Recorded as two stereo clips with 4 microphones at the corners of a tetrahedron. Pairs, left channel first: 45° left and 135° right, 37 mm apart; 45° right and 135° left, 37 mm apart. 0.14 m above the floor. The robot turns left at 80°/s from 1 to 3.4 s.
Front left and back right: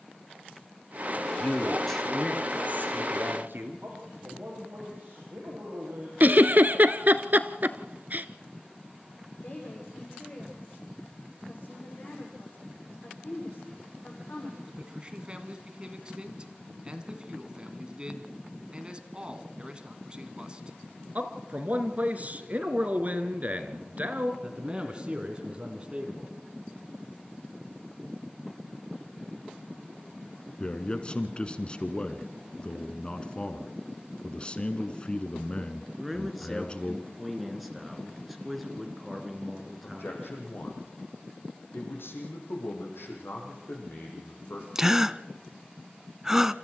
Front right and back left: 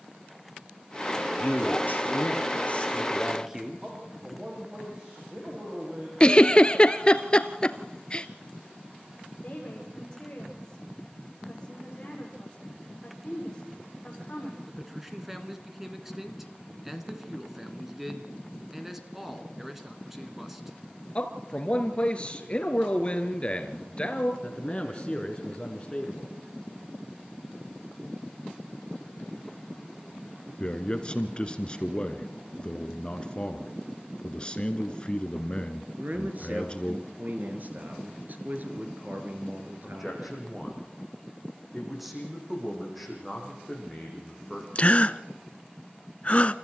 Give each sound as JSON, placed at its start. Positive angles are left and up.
{"t": 1.2, "sound": "a man speaking", "azimuth_deg": 20, "distance_m": 3.5}
{"t": 3.8, "sound": "a man speaking", "azimuth_deg": -170, "distance_m": 6.0}
{"t": 6.2, "sound": "a giggle", "azimuth_deg": -105, "distance_m": 0.7}
{"t": 9.4, "sound": "a woman speaking", "azimuth_deg": 15, "distance_m": 7.0}
{"t": 14.7, "sound": "a man speaking", "azimuth_deg": -155, "distance_m": 1.6}
{"t": 21.1, "sound": "a man speaking", "azimuth_deg": -100, "distance_m": 1.7}
{"t": 24.4, "sound": "a man speaking", "azimuth_deg": -95, "distance_m": 1.7}
{"t": 30.6, "sound": "a man speaking", "azimuth_deg": 0, "distance_m": 1.3}
{"t": 36.0, "sound": "a man speaking", "azimuth_deg": 135, "distance_m": 2.5}
{"t": 39.8, "sound": "a man speaking", "azimuth_deg": 45, "distance_m": 5.5}
{"t": 44.8, "sound": "a gasp", "azimuth_deg": -65, "distance_m": 0.5}